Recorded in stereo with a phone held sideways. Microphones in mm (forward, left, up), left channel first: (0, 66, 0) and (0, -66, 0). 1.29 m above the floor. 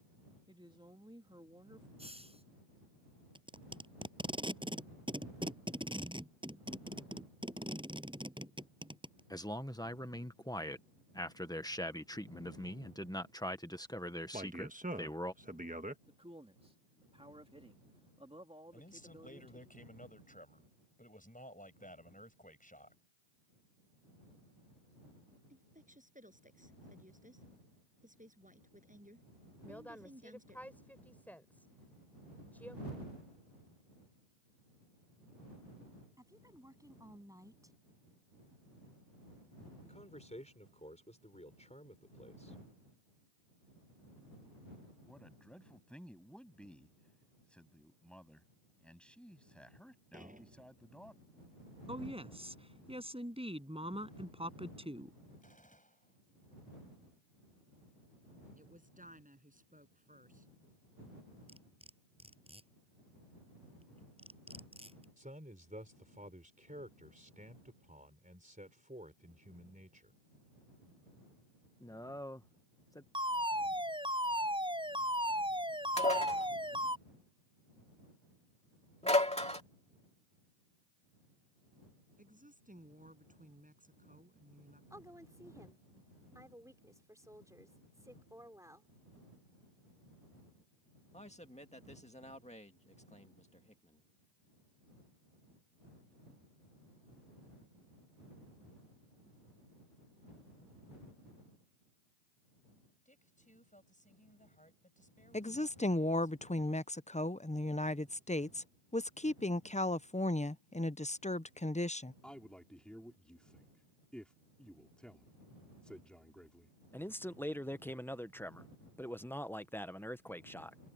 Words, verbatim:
It is only her wonderful... As long as I remained quiet after their shabby treatment of me and did not try to discover their My secret, son, they were all... said the other. The coolness, the power of hitting, above all the An instant later there came another tremor, but it was not like that of an earthquake shock. Infectious fiddlesticks, said Eustace, his face white with anger. Mailed on receipt of price, fifty cents. Geo... Have you been working all night? Conversation, of course, was the real charm of the place. What a dreadful thing it would be, said the mother, and she sat her down beside the daughter. Oh, yes. Yes, indeed, Mama and Papa, too. It was Dinah who spoke first. Son is thus the father's character stamped upon and set forth in human nature. No. Said... Existing war between Mexico and the United... I'll go and see him. I have a weakness for soldiers, sick or well. I submit that this is an outrage, exclaimed Mister Hickman. Felt a sinking of the heart, but despair... Existing war between Mexico and the United States was keeping California in a disturbed condition. I would like to hear what you think, if you will tell me, said John gravely. An instant later there came another tremor, but it was not like that of an earthquake shock.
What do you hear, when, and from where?
0.5 s a woman speaking: 35° right (ahead or behind)
2.0 s a hiss: 45° right (ahead or behind)
3.4 s tape being pulled: 35° right (ahead or behind)
9.3 s a man speaking: 30° left (ahead or behind)
14.3 s a man speaking: 80° right
16.1 s a man speaking: 45° right (ahead or behind)
18.7 s a man speaking: 90° left
25.5 s a woman speaking: 75° right (ahead or behind)
29.6 s a woman speaking: 10° left (ahead or behind)
36.2 s a woman speaking: 25° right (ahead or behind)
39.8 s a man speaking: 55° left (ahead or behind)
45.1 s a man speaking: 5° left (ahead or behind)
50.1 s dishes clattering: 80° right
51.9 s a woman speaking: 45° right (ahead or behind)
55.4 s a gunshot: 75° left (ahead or behind)
58.6 s a woman speaking: 80° right
61.5 s cutlery clinking: 45° right (ahead or behind)
65.2 s a man speaking: 80° right
71.8 s a man speaking: 25° left (ahead or behind)
73.1 s a fire alarm: 40° right (ahead or behind)
76.0 s dishes clattering: 50° left (ahead or behind)
82.2 s a woman speaking: 85° right
84.9 s a woman speaking: 25° right (ahead or behind)
91.1 s a man speaking: 55° left (ahead or behind)
103.0 s a woman speaking: 70° left (ahead or behind)
105.3 s a woman speaking: 60° left (ahead or behind)
112.2 s a man speaking: 5° left (ahead or behind)
116.9 s a man speaking: 15° left (ahead or behind)